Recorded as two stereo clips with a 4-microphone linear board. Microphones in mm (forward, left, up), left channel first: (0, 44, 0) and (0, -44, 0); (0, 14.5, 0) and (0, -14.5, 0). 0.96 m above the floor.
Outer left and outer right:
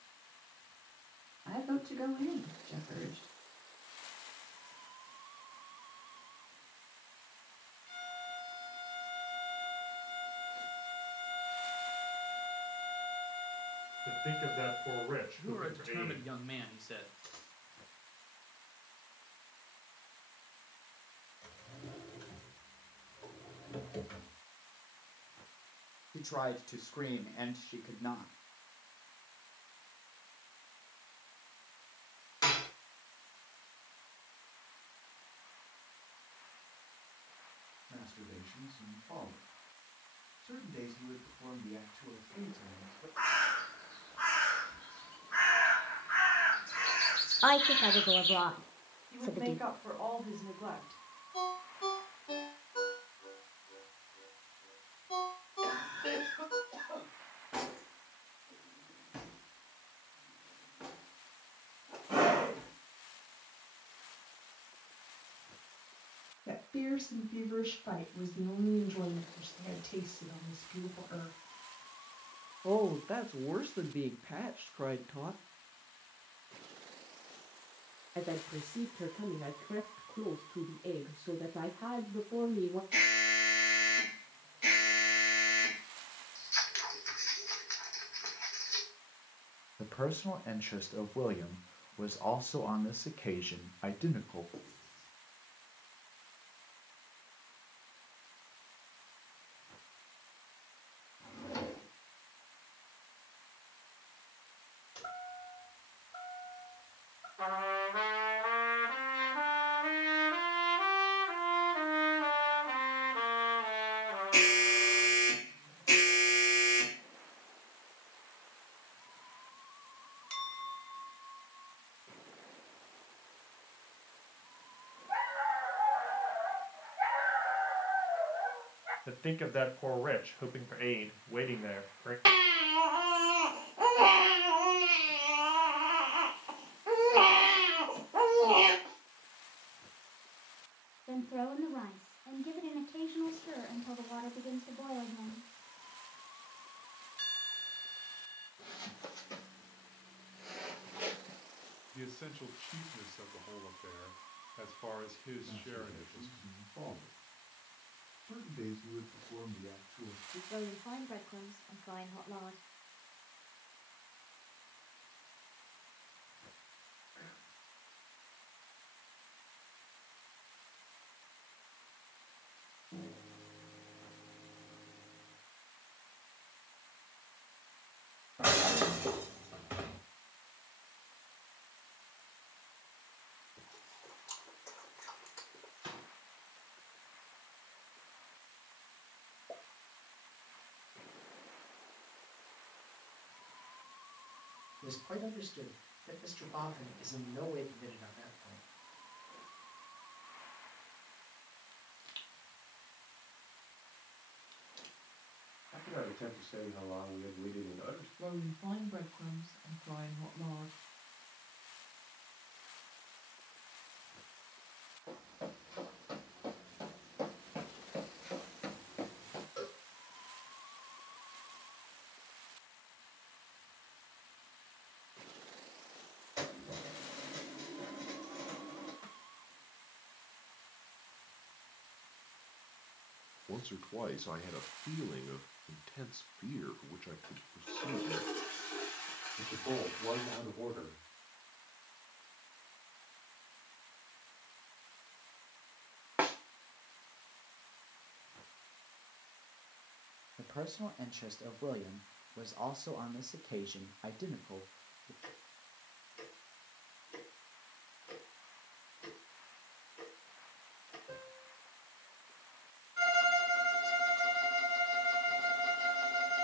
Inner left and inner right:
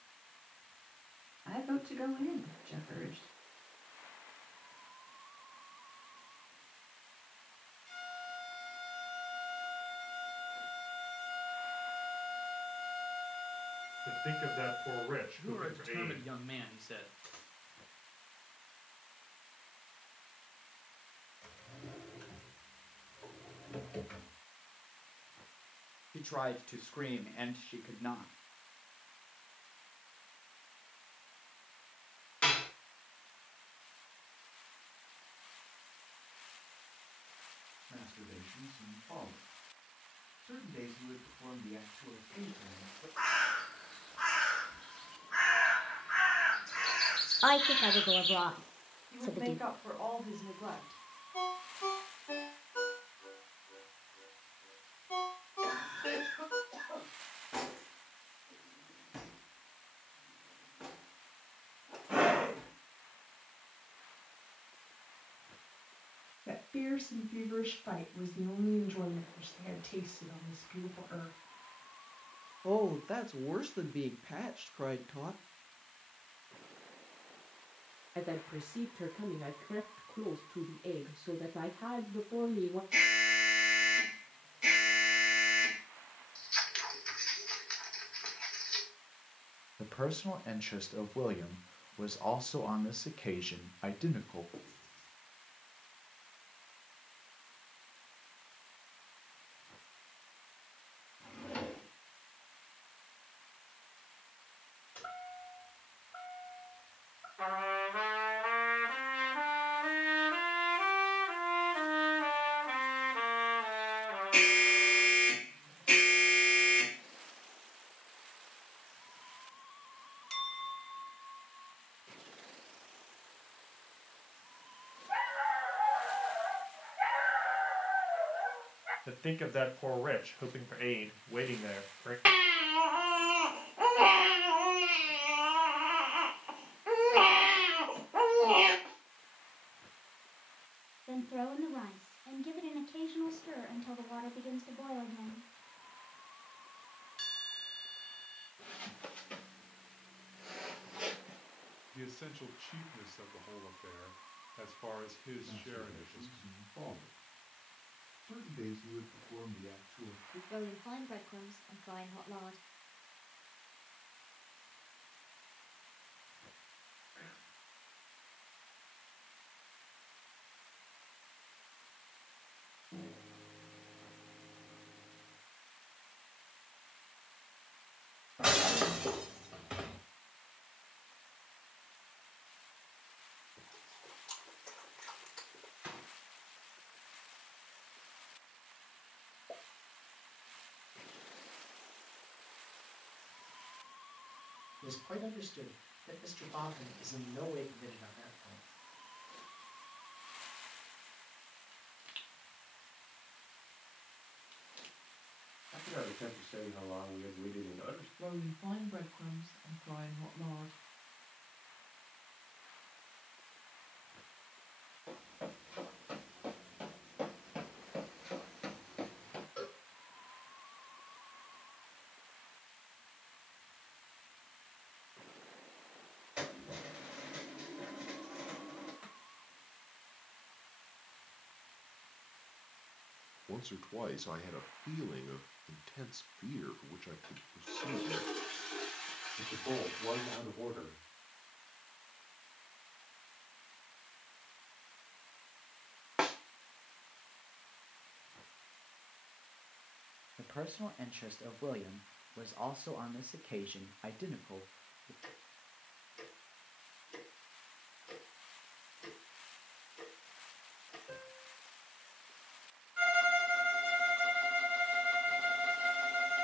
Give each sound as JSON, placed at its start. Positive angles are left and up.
{"t": 1.4, "sound": "a woman speaking", "side_deg": -45, "distance_m": 3.0}
{"t": 7.9, "sound": "a violin", "side_deg": 15, "distance_m": 1.1}
{"t": 14.1, "sound": "a man speaking", "side_deg": -50, "distance_m": 3.0}
{"t": 15.4, "sound": "a man speaking", "side_deg": 0, "distance_m": 1.0}
{"t": 17.2, "sound": "a dropped coin", "side_deg": -65, "distance_m": 3.0}
{"t": 21.4, "sound": "a drawer", "side_deg": 45, "distance_m": 1.8}
{"t": 26.1, "sound": "a man speaking", "side_deg": 45, "distance_m": 0.7}
{"t": 32.4, "sound": "dishes clattering", "side_deg": 50, "distance_m": 1.5}
{"t": 37.9, "sound": "a man speaking", "side_deg": -60, "distance_m": 3.0}
{"t": 43.2, "sound": "a bird", "side_deg": 15, "distance_m": 1.1}
{"t": 47.4, "sound": "a woman speaking", "side_deg": 10, "distance_m": 0.6}
{"t": 49.1, "sound": "a woman speaking", "side_deg": -15, "distance_m": 1.8}
{"t": 51.3, "sound": "a ringtone", "side_deg": 85, "distance_m": 0.7}
{"t": 55.6, "sound": "a cough", "side_deg": -10, "distance_m": 1.7}
{"t": 57.5, "sound": "cutlery clinking", "side_deg": -10, "distance_m": 0.9}
{"t": 62.1, "sound": "a scream", "side_deg": -50, "distance_m": 3.0}
{"t": 66.5, "sound": "a woman speaking", "side_deg": 60, "distance_m": 2.0}
{"t": 72.6, "sound": "a woman speaking", "side_deg": -20, "distance_m": 0.5}
{"t": 78.2, "sound": "a woman speaking", "side_deg": -20, "distance_m": 0.8}
{"t": 82.9, "sound": "an alarm", "side_deg": -20, "distance_m": 2.5}
{"t": 86.3, "sound": "scissors", "side_deg": 30, "distance_m": 0.9}
{"t": 89.8, "sound": "a man speaking", "side_deg": 25, "distance_m": 0.6}
{"t": 94.5, "sound": "writing", "side_deg": 50, "distance_m": 1.5}
{"t": 101.2, "sound": "a drawer", "side_deg": 40, "distance_m": 0.8}
{"t": 105.0, "sound": "a chime", "side_deg": 75, "distance_m": 2.0}
{"t": 107.4, "sound": "a trumpet", "side_deg": -55, "distance_m": 2.5}
{"t": 114.3, "sound": "an alarm", "side_deg": 40, "distance_m": 1.5}
{"t": 120.3, "sound": "a clink", "side_deg": 10, "distance_m": 1.6}
{"t": 125.1, "sound": "a dog barking", "side_deg": -45, "distance_m": 2.0}
{"t": 129.1, "sound": "a man speaking", "side_deg": 15, "distance_m": 0.8}
{"t": 132.2, "sound": "a baby crying", "side_deg": -60, "distance_m": 1.2}
{"t": 138.8, "sound": "a snare drum", "side_deg": -60, "distance_m": 1.3}
{"t": 141.1, "sound": "a woman speaking", "side_deg": 25, "distance_m": 0.8}
{"t": 147.2, "sound": "a bell", "side_deg": 20, "distance_m": 0.8}
{"t": 148.6, "sound": "footsteps", "side_deg": 55, "distance_m": 1.6}
{"t": 151.9, "sound": "a man speaking", "side_deg": 10, "distance_m": 0.7}
{"t": 155.4, "sound": "a man speaking", "side_deg": -15, "distance_m": 1.6}
{"t": 160.5, "sound": "a woman speaking", "side_deg": 20, "distance_m": 0.9}
{"t": 167.2, "sound": "whispering", "side_deg": 45, "distance_m": 0.5}
{"t": 172.9, "sound": "a microwave", "side_deg": 45, "distance_m": 1.0}
{"t": 178.4, "sound": "breaking glass", "side_deg": -25, "distance_m": 0.8}
{"t": 183.6, "sound": "chewing", "side_deg": 35, "distance_m": 1.7}
{"t": 185.8, "sound": "a gunshot", "side_deg": -60, "distance_m": 2.5}
{"t": 189.5, "sound": "a pop", "side_deg": 20, "distance_m": 0.9}
{"t": 194.8, "sound": "a man speaking", "side_deg": -15, "distance_m": 2.0}
{"t": 201.7, "sound": "a pop", "side_deg": -55, "distance_m": 0.9}
{"t": 205.7, "sound": "a man speaking", "side_deg": 55, "distance_m": 1.5}
{"t": 208.2, "sound": "a woman speaking", "side_deg": -30, "distance_m": 1.2}
{"t": 215.1, "sound": "running footsteps", "side_deg": -60, "distance_m": 3.0}
{"t": 219.6, "sound": "a cowbell", "side_deg": 45, "distance_m": 1.5}
{"t": 226.4, "sound": "keys jangling", "side_deg": -40, "distance_m": 3.0}
{"t": 229.0, "sound": "chopping", "side_deg": -50, "distance_m": 1.7}
{"t": 233.5, "sound": "a man speaking", "side_deg": 15, "distance_m": 0.5}
{"t": 237.2, "sound": "a toilet flushing", "side_deg": 20, "distance_m": 1.3}
{"t": 239.4, "sound": "a man speaking", "side_deg": -30, "distance_m": 2.5}
{"t": 246.2, "sound": "a snare drum", "side_deg": -20, "distance_m": 0.7}
{"t": 250.4, "sound": "a man speaking", "side_deg": -55, "distance_m": 0.6}
{"t": 255.2, "sound": "ticking", "side_deg": 20, "distance_m": 1.3}
{"t": 261.1, "sound": "a piano", "side_deg": -50, "distance_m": 3.0}
{"t": 263.0, "sound": "a violin", "side_deg": -45, "distance_m": 2.5}